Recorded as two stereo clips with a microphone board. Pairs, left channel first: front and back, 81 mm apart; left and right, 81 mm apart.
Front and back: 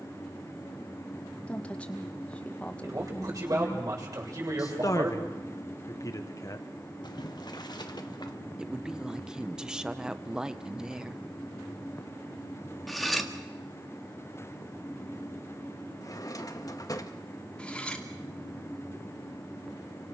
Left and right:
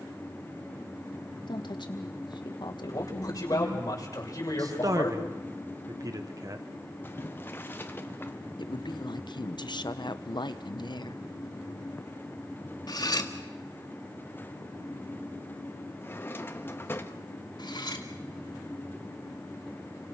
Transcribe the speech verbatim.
Don't touch him. It won't put you out much to humor your father. Repeated the cat. It would be like him to shut out light and air.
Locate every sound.
1.5 s a woman speaking: 75° left, 2 m
2.8 s a man speaking: 135° left, 7 m
4.6 s a man speaking: 45° right, 1.3 m
7.0 s boiling: 25° left, 1.6 m
8.6 s a woman speaking: 100° left, 1.0 m
12.9 s cutlery clinking: 90° left, 1.7 m
16.0 s a drawer: 35° left, 1.5 m
17.6 s cutlery clinking: 75° left, 2.5 m